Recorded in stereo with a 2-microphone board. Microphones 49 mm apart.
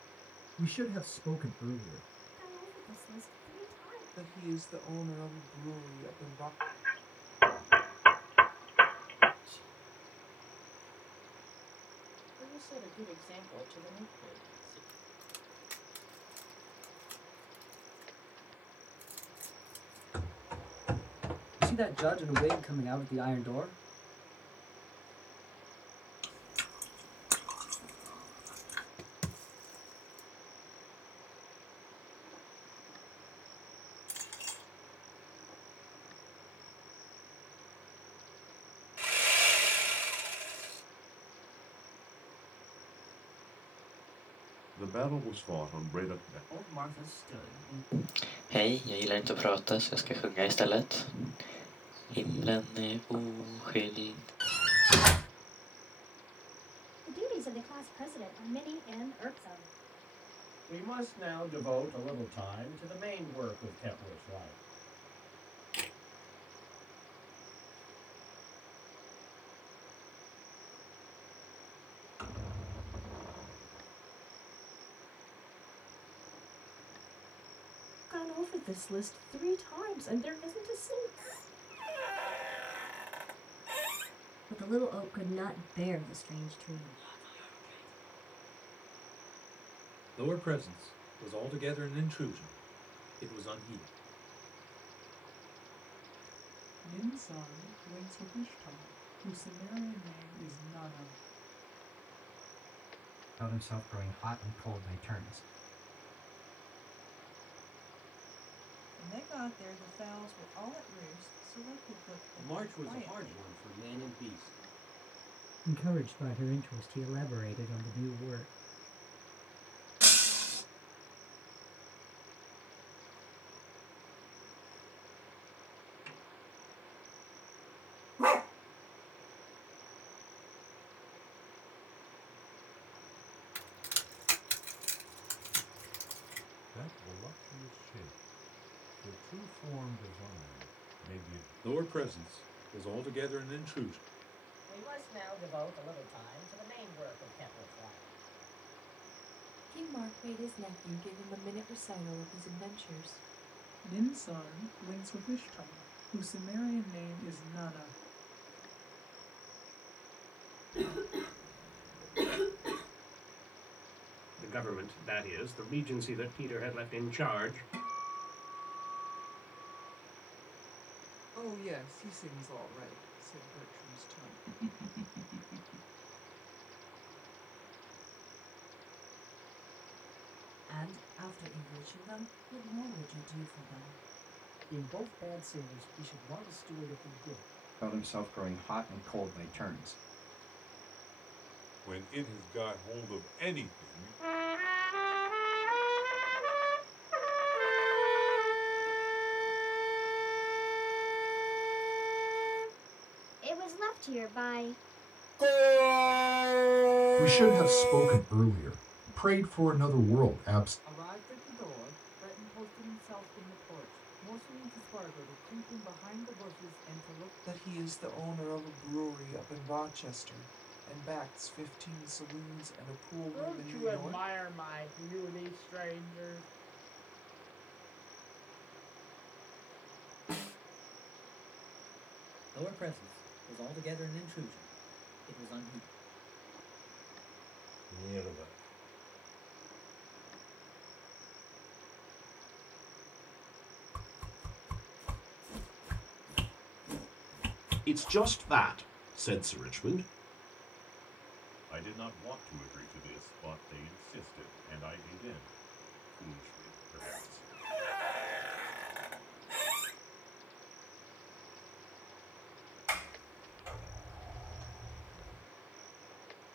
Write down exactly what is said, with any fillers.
We should have spoken earlier. I've gone over this list three times. That he is the owner of a brewery up in Bach. I will set a good example to the new kids. See that judge in a wig coming out of the iron door? The battle was fought on Braddock Neck. Old Martha stood. Hej, jag gillar inte att prata så jag ska sjunga istället. Himlen är oskyldig. The duties of the class president are many and irksome. We must now devote a little time to the main work of Kepler's life. Gone over this list three times and there isn't a single. But the little oak could not bear the strange tree. Lower presence was altogether an intrusion. It was unheeded. Inside waits a Ishtar, whose Sumerian name is Nana. Felt himself growing hot and cold by turns. When they got there, the fowls were all at roost, so they could cook them. The march was quietly. A hard one for man and beast. Encouraged by her interest, he elaborated on the new work. That voluptuous shape, the true form divine, may be. Lower presence was altogether an intrusion. We must now devote a little time to the main work of Kepler's life. King Mark made his nephew give him a minute recital of his adventures. Ninsarn links with Ishtar, whose Sumerian name is Nana. The government, that is, the regency that Peter had left in charge. Oh yes, he sings all right, said Bertram's tongue. And after enriching them, what more would you do for them? In both bad singers, he should want a steward if he did. Felt himself growing hot and cold by turns. When it has got hold of anything, it was left here by... We should have spoken earlier. Prayed for another world, abs... Arrived at the door, Breton posted himself in the porch, motioning to Spargo to creep in behind the bushes and to look... That he is the owner of a brewery up in Rochester, and backs fifteen saloons and a pool room in New York. Don't you admire my beauty, strangers? Lower presence was altogether an intrusion. It was unheeded. Nineveh. It's just that, said Sir Richmond. I did not want to agree to this, but they insisted, and I gave in. Foolishly, perhaps.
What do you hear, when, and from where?
0.6 s a man speaking: 35° left (ahead or behind), 1.3 m
2.4 s a woman speaking: 45° right (ahead or behind), 2 m
4.2 s a woman speaking: 15° right (ahead or behind), 1.2 m
6.6 s hammering: 30° left (ahead or behind), 0.6 m
9.4 s whispering: 25° right (ahead or behind), 1.4 m
12.4 s a woman speaking: 10° right (ahead or behind), 1.3 m
14.9 s a crack: 40° right (ahead or behind), 0.8 m
20.1 s running footsteps: 50° right (ahead or behind), 0.7 m; by 22.6 s 5° right (ahead or behind), 1.1 m
21.6 s a man speaking: 5° left (ahead or behind), 1.0 m
26.2 s chewing: 70° right (ahead or behind), 1.0 m
29.0 s a crack: 20° left (ahead or behind), 0.6 m
34.1 s a clink: 65° right (ahead or behind), 1.2 m
39.0 s sawing: 40° right (ahead or behind), 1.9 m
44.8 s a man speaking: 25° right (ahead or behind), 0.9 m
46.5 s a man speaking: 50° right (ahead or behind), 1.9 m
47.9 s singing: 25° left (ahead or behind), 0.7 m
54.4 s a door slam: 15° left (ahead or behind), 0.6 m
57.1 s a woman speaking: 15° right (ahead or behind), 1.5 m
60.7 s a man speaking: 45° right (ahead or behind), 1.9 m
65.7 s a camera shutter: 20° right (ahead or behind), 1.0 m
72.2 s a squeak: 55° right (ahead or behind), 1.5 m
78.1 s a woman speaking: 5° left (ahead or behind), 1.3 m
81.2 s a squeak: 40° right (ahead or behind), 1.1 m
84.5 s a woman speaking: 5° right (ahead or behind), 1.9 m
87.0 s whispering: 45° right (ahead or behind), 2 m
90.2 s a man speaking: 20° right (ahead or behind), 1.0 m
96.8 s a woman speaking: 15° right (ahead or behind), 1.9 m
103.4 s a man speaking: 45° right (ahead or behind), 2 m
109.0 s a woman speaking: 25° right (ahead or behind), 1.2 m
112.4 s a man speaking: 20° right (ahead or behind), 1.6 m
115.7 s a man speaking: 25° left (ahead or behind), 1.5 m
120.0 s breaking glass: 45° right (ahead or behind), 0.8 m
126.1 s a snare drum: 70° right (ahead or behind), 1.5 m
128.2 s a dog barking: 50° right (ahead or behind), 0.9 m
133.6 s a crack: 45° right (ahead or behind), 2 m
136.7 s a man speaking: 25° left (ahead or behind), 1.0 m
141.6 s a man speaking: 15° right (ahead or behind), 0.8 m
144.7 s a man speaking: 45° right (ahead or behind), 1.7 m
149.7 s a woman speaking: 30° right (ahead or behind), 1.6 m
153.8 s a woman speaking: 5° left (ahead or behind), 1.6 m
160.7 s a cough: 30° right (ahead or behind), 0.8 m
164.4 s a man speaking: 20° right (ahead or behind), 1.2 m
167.7 s a guitar: 50° right (ahead or behind), 0.7 m
171.3 s a woman speaking: 15° right (ahead or behind), 1.0 m
174.5 s laughter: 40° right (ahead or behind), 1.0 m
180.7 s a woman speaking: 35° right (ahead or behind), 1.7 m
184.7 s a man speaking: 45° right (ahead or behind), 1.5 m
187.8 s a man speaking: 40° right (ahead or behind), 1.0 m
191.8 s a man speaking: 5° right (ahead or behind), 0.9 m
194.2 s a trumpet: 5° left (ahead or behind), 0.5 m
197.5 s a flute: centre (ahead or behind), 1.2 m
203.4 s a woman speaking: 25° left (ahead or behind), 0.8 m
205.4 s a shout: 35° right (ahead or behind), 1.6 m
207.2 s a man speaking: 55° right (ahead or behind), 1.9 m
210.8 s a man speaking: 10° right (ahead or behind), 1.5 m
217.5 s a woman speaking: 5° left (ahead or behind), 1.0 m
223.3 s a woman speaking: 20° left (ahead or behind), 1.0 m
230.3 s a snare drum: 35° right (ahead or behind), 1.7 m
232.5 s a man speaking: 40° right (ahead or behind), 1.0 m
237.9 s a man speaking: 10° right (ahead or behind), 0.8 m
243.9 s a whoosh: 40° right (ahead or behind), 0.6 m
247.9 s a man speaking: 15° left (ahead or behind), 1.3 m
251.7 s a man speaking: 45° right (ahead or behind), 1.2 m
257.0 s a squeak: 45° right (ahead or behind), 1.4 m
262.9 s a sliding door: 60° right (ahead or behind), 1.5 m